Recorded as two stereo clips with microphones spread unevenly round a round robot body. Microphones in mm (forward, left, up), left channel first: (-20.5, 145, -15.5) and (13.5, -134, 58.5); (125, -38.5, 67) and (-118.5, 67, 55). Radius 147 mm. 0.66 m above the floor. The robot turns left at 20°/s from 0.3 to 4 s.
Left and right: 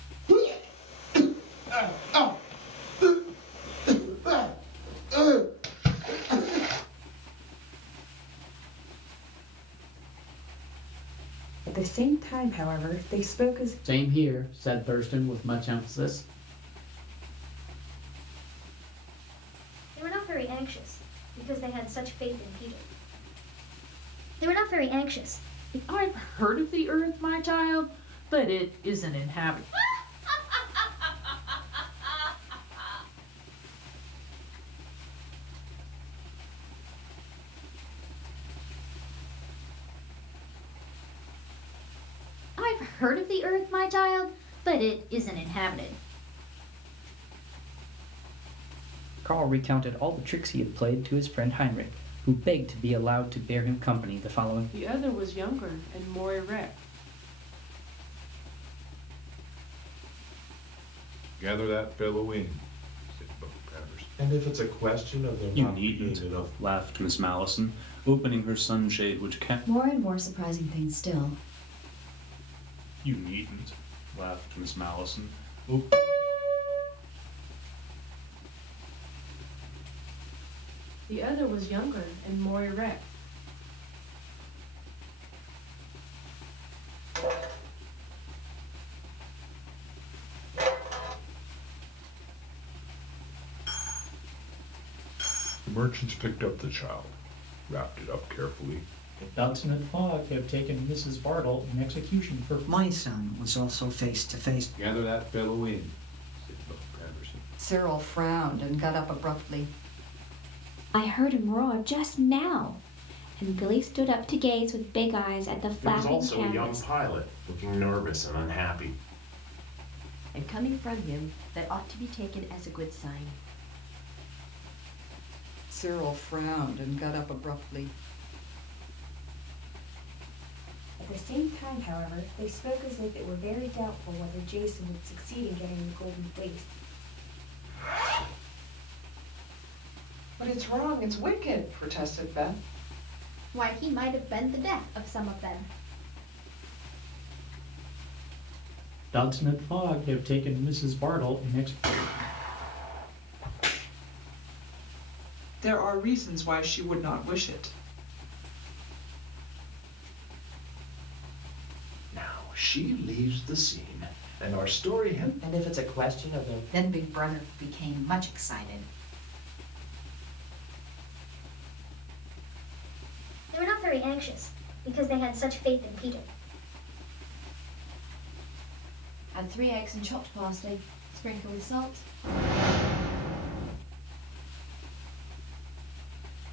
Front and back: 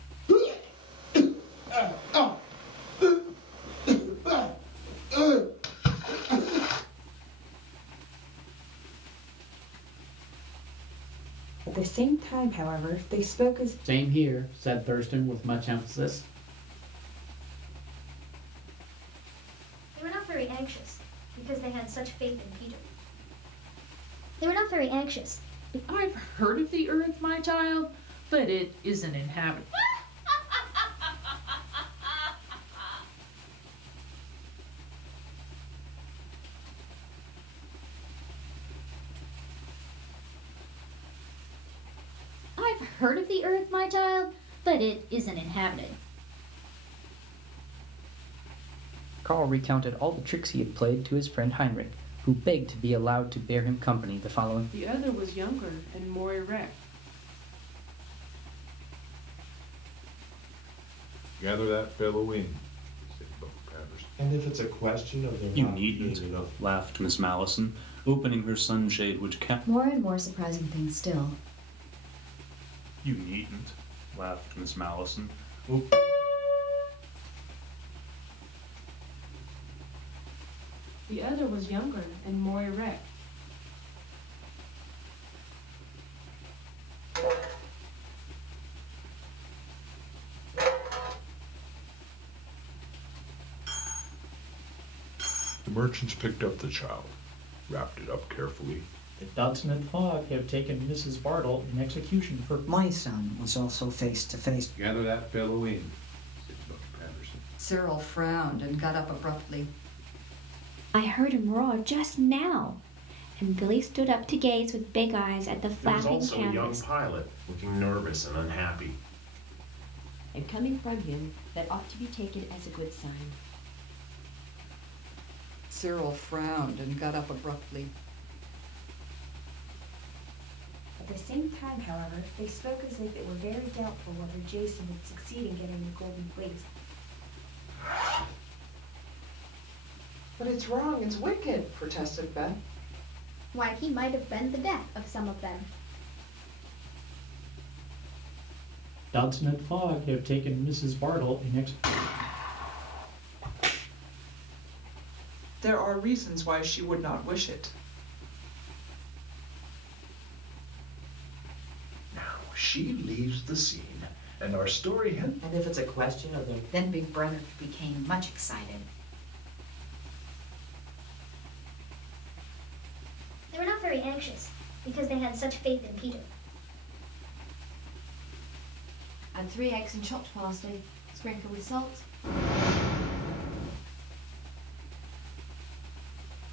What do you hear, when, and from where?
0.3 s a shout: 65° right, 1.8 m; by 6.6 s 135° right, 1.8 m
5.6 s a splash: 20° right, 0.9 m
11.7 s a woman speaking: 120° left, 1.0 m
13.8 s a man speaking: 130° left, 0.8 m
20.0 s a woman speaking: 175° left, 1.8 m
24.4 s a woman speaking: 140° right, 0.7 m
25.9 s a woman speaking: 155° left, 0.8 m
29.7 s a giggle: 140° right, 2.5 m
42.6 s a woman speaking: 135° left, 0.7 m
49.2 s a man speaking: 155° right, 0.5 m
54.7 s a woman speaking: 160° left, 0.8 m
61.4 s a man speaking: 40° left, 0.6 m
64.2 s a man speaking: 140° right, 2 m
65.5 s a man speaking: 170° right, 0.6 m
69.7 s a woman speaking: 100° left, 1.0 m
73.0 s a man speaking: 85° left, 0.9 m
75.9 s a piano: straight ahead, 0.7 m
81.1 s a woman speaking: 135° right, 1.7 m
87.2 s dishes clattering: 155° right, 0.7 m
93.7 s a dropped coin: 175° right, 2 m
95.7 s a man speaking: 80° left, 0.7 m
99.4 s a man speaking: 115° left, 1.3 m
102.7 s a man speaking: 125° right, 0.9 m
104.8 s a man speaking: 140° left, 0.7 m
107.6 s a woman speaking: 65° right, 1.0 m
110.9 s a woman speaking: 120° left, 0.6 m
115.8 s a man speaking: 165° left, 1.5 m
120.3 s a woman speaking: 35° left, 0.9 m
125.7 s a woman speaking: 115° left, 0.6 m
131.0 s a woman speaking: 155° left, 1.7 m
137.7 s a zipper: 130° right, 1.9 m
140.4 s a woman speaking: 125° right, 2.5 m
143.5 s a woman speaking: 100° right, 0.9 m
149.1 s a man speaking: 165° left, 0.9 m
151.8 s a gunshot: 35° right, 0.8 m
153.4 s a crack: 110° left, 0.6 m
155.6 s a woman speaking: 125° left, 1.4 m
162.1 s a man speaking: 175° right, 2.0 m
165.4 s a man speaking: 150° left, 1.7 m
166.7 s a woman speaking: 120° right, 1.9 m
173.5 s a woman speaking: 140° right, 2.5 m
179.3 s a woman speaking: 155° right, 1.4 m
182.2 s a whoosh: 100° right, 1.3 m